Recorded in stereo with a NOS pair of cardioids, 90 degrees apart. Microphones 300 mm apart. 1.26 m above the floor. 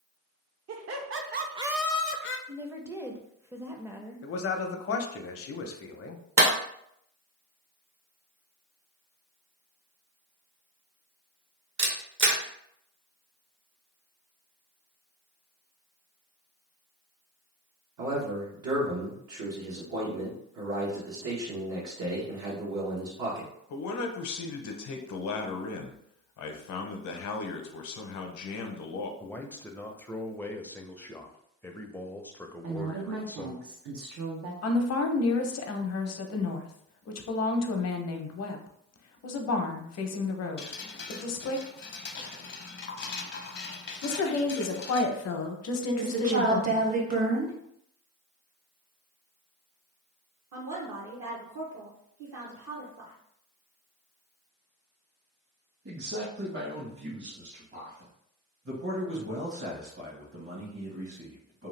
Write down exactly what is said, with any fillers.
Never did, for that matter. It was out of the question, as she was feeling. However, Durham, true to his appointment, arrived at the station the next day and had the will in his pocket. But when I proceeded to take the ladder in, I found that the halyards were somehow jammed aloft. The Whites did not throw away a single shot. Every ball struck a ward. I ordered my folks and strolled back. On the farm nearest to Elmhurst at the north, which belonged to a man named Webb, was a barn facing the road. It displayed... Mister Haynes is a quiet fellow, just interested in... Child badly burned? On one body, that of a corporal, he found a homicide. Exactly my own views, Mister Boffin. The porter was well satisfied with the money he had received.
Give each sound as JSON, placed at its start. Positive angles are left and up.
{"t": 0.7, "sound": "laughter", "azimuth_deg": -50, "distance_m": 0.9}
{"t": 2.5, "sound": "a woman speaking", "azimuth_deg": -10, "distance_m": 0.6}
{"t": 4.2, "sound": "a man speaking", "azimuth_deg": 45, "distance_m": 0.6}
{"t": 6.4, "sound": "a clap", "azimuth_deg": -45, "distance_m": 0.9}
{"t": 11.8, "sound": "a camera shutter", "azimuth_deg": -40, "distance_m": 0.8}
{"t": 18.0, "sound": "a man speaking", "azimuth_deg": -65, "distance_m": 1.1}
{"t": 23.7, "sound": "a man speaking", "azimuth_deg": 65, "distance_m": 0.8}
{"t": 29.2, "sound": "a man speaking", "azimuth_deg": 5, "distance_m": 0.5}
{"t": 32.6, "sound": "a woman speaking", "azimuth_deg": -65, "distance_m": 0.8}
{"t": 34.6, "sound": "a woman speaking", "azimuth_deg": 55, "distance_m": 0.7}
{"t": 40.6, "sound": "dripping", "azimuth_deg": 40, "distance_m": 0.6}
{"t": 44.0, "sound": "a woman speaking", "azimuth_deg": 55, "distance_m": 0.7}
{"t": 46.0, "sound": "a woman speaking", "azimuth_deg": -60, "distance_m": 1.7}
{"t": 50.5, "sound": "a woman speaking", "azimuth_deg": -50, "distance_m": 0.9}
{"t": 55.9, "sound": "a man speaking", "azimuth_deg": -40, "distance_m": 1.2}
{"t": 58.6, "sound": "a man speaking", "azimuth_deg": -45, "distance_m": 1.3}